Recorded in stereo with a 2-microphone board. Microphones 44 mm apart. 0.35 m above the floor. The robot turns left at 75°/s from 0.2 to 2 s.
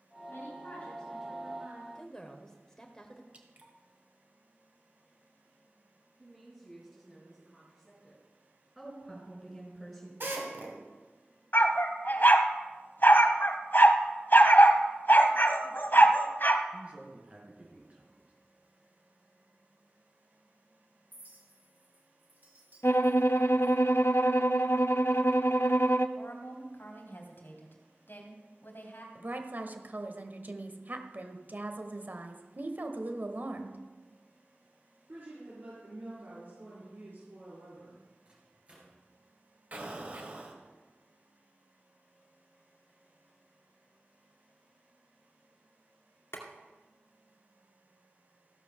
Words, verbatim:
Many projects enter Vermont. Two girls stepped out of the... He means used as known as a contraceptive. Oh, Puffle, began Percy. Oracle, Carly hesitated. Then, with a hat, the bright flash of colors under Jimmy's hat brim dazzled his eyes, and he felt a little alarmed. Bridget had let the milk I was going to use boil over.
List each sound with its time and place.
0.3 s a woman speaking: 70° left, 4.5 m; by 1.9 s 50° right, 4.5 m
1.9 s a woman speaking: 15° left (ahead or behind), 1.1 m
3.3 s dripping: 35° right (ahead or behind), 1.5 m
6.2 s a woman speaking: 5° right (ahead or behind), 3.5 m
8.8 s a woman speaking: centre (ahead or behind), 4.5 m
10.2 s a drill: 60° right (ahead or behind), 2.5 m
11.5 s a dog barking: 50° left (ahead or behind), 0.9 m
16.7 s a man speaking: 30° right (ahead or behind), 4 m
21.1 s a clink: 50° right (ahead or behind), 2.5 m
22.8 s a violin: 75° left (ahead or behind), 0.6 m
26.2 s a woman speaking: 55° left (ahead or behind), 2.5 m
29.1 s a woman speaking: 45° right (ahead or behind), 1.2 m
35.1 s a woman speaking: 55° right (ahead or behind), 6 m
38.2 s a microwave: 25° right (ahead or behind), 4 m
39.7 s an explosion: 40° right (ahead or behind), 2.0 m
46.3 s boiling: 80° left, 2 m